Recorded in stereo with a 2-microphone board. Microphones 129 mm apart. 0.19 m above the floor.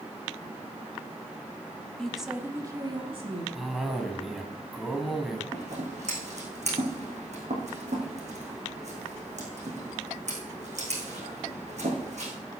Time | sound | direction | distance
2.0 | a woman speaking | 10° left (ahead or behind) | 1.0 m
3.5 | a cough | centre (ahead or behind) | 1.5 m
5.5 | scissors | 60° right (ahead or behind) | 4 m